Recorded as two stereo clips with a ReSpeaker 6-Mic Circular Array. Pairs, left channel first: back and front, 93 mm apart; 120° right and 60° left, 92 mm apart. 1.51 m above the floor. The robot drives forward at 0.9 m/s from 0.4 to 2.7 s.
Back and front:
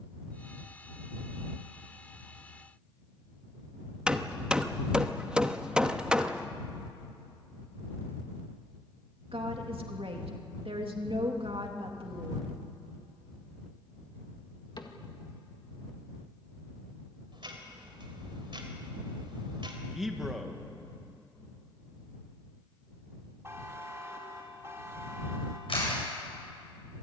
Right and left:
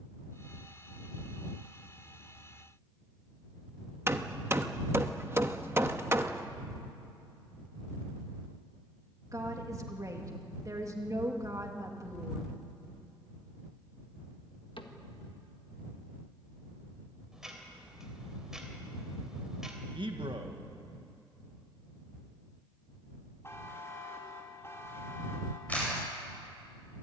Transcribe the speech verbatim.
God is great. There is no God but the Lord. Hebrew.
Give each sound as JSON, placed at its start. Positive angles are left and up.
{"t": 4.1, "sound": "hammering", "azimuth_deg": 70, "distance_m": 0.9}
{"t": 9.3, "sound": "a woman speaking", "azimuth_deg": 5, "distance_m": 2.5}
{"t": 14.8, "sound": "a cupboard door", "azimuth_deg": -140, "distance_m": 1.7}
{"t": 17.3, "sound": "ticking", "azimuth_deg": -25, "distance_m": 3.0}
{"t": 19.9, "sound": "a man speaking", "azimuth_deg": 90, "distance_m": 1.7}
{"t": 23.4, "sound": "a buzzer", "azimuth_deg": -60, "distance_m": 2.5}
{"t": 25.7, "sound": "a camera shutter", "azimuth_deg": 165, "distance_m": 9.0}